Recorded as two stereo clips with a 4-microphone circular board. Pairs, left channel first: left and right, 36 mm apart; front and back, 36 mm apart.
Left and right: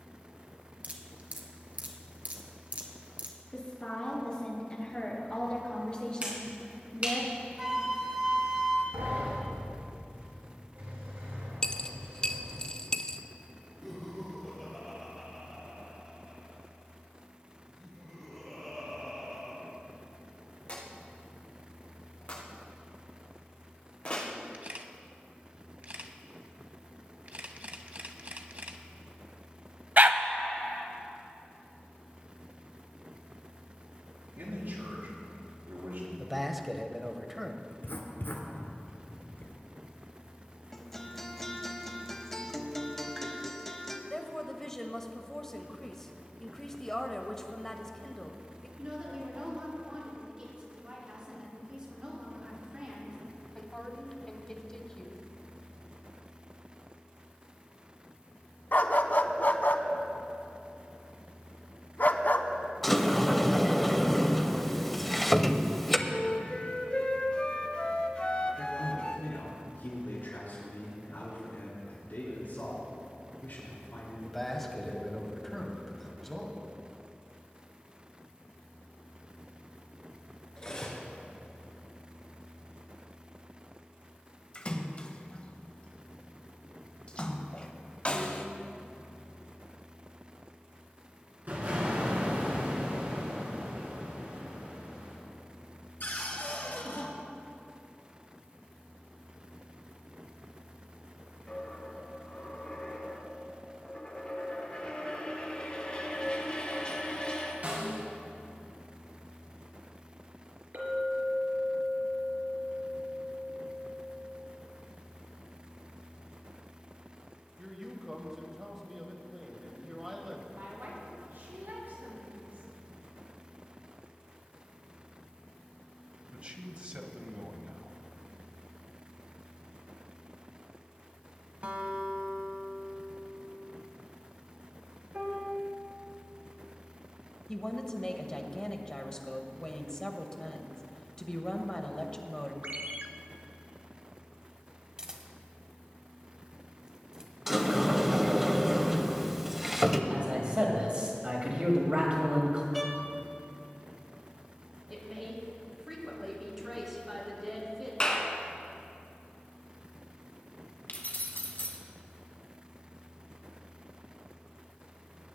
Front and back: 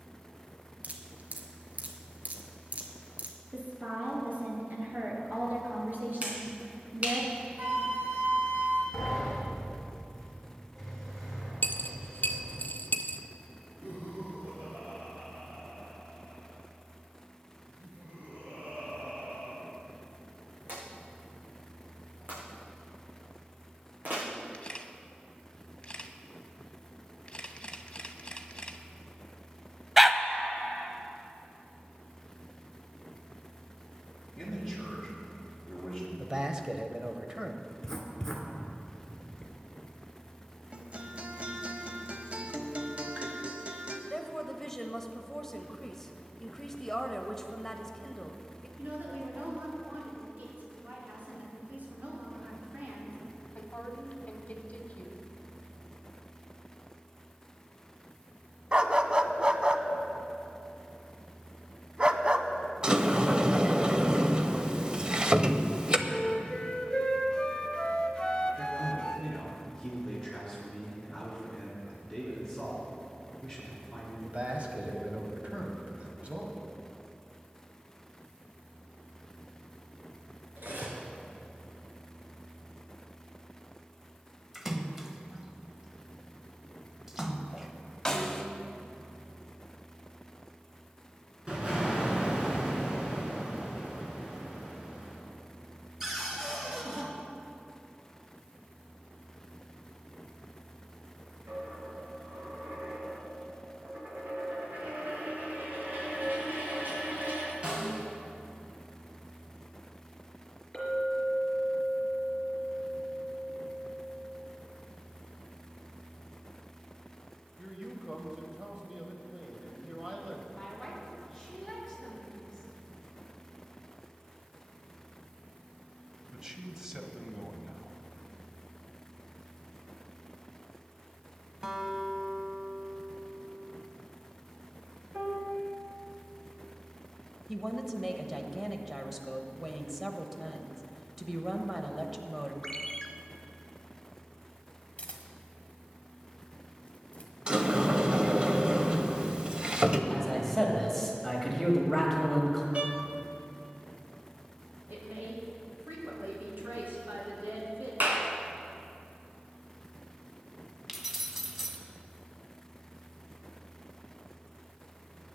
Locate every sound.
0.8 s dripping: 135° right, 1.4 m
3.5 s a woman speaking: 155° left, 4 m
6.2 s a finger snap: 135° right, 3 m
7.6 s a flute: 160° right, 2.5 m
8.9 s a sliding door: 95° right, 3.5 m
11.6 s a dropped coin: 25° left, 0.7 m
13.8 s laughter: 170° right, 3.5 m
20.7 s a drawer: 145° left, 5 m
24.5 s a camera shutter: 50° right, 0.9 m
30.0 s a dog barking: 95° right, 0.6 m
34.4 s a man speaking: 95° right, 4 m
36.2 s a man speaking: 165° right, 0.9 m
37.7 s writing: 80° left, 2.0 m
40.7 s a guitar: 170° left, 1.0 m
44.1 s a woman speaking: 45° left, 1.0 m
48.8 s a woman speaking: 145° right, 4 m
53.5 s a woman speaking: 25° left, 1.2 m
58.7 s a dog barking: 120° left, 0.6 m
62.8 s a sliding door: 175° left, 0.6 m
66.1 s a flute: 55° left, 1.1 m
68.6 s a man speaking: 100° left, 3.5 m
74.2 s a man speaking: 175° left, 2.0 m
80.6 s cutlery clinking: 160° left, 3 m
84.5 s a splash: 110° left, 1.0 m
88.0 s a snare drum: 70° left, 1.4 m
91.5 s an explosion: 120° right, 3 m
96.0 s a cupboard door: 110° left, 3 m
101.5 s a dropped coin: 155° left, 4.5 m
107.6 s a snare drum: 125° right, 4.5 m
110.7 s a clink: 65° right, 4 m
117.6 s a man speaking: 140° right, 1.6 m
120.5 s a woman speaking: 90° right, 5 m
126.3 s a man speaking: 110° right, 1.1 m
131.6 s a guitar: 105° right, 0.9 m
135.1 s a piano: 125° right, 3.5 m
137.5 s a woman speaking: 100° left, 1.1 m
142.6 s a ringtone: 70° right, 0.8 m
145.0 s a camera shutter: 30° right, 1.6 m
147.5 s a sliding door: 160° right, 0.8 m
150.1 s a man speaking: 75° right, 1.8 m
152.7 s a violin: 175° right, 1.4 m
154.9 s a woman speaking: 170° right, 3.5 m
158.0 s a clap: 155° left, 2.0 m
160.9 s keys jangling: 100° left, 1.4 m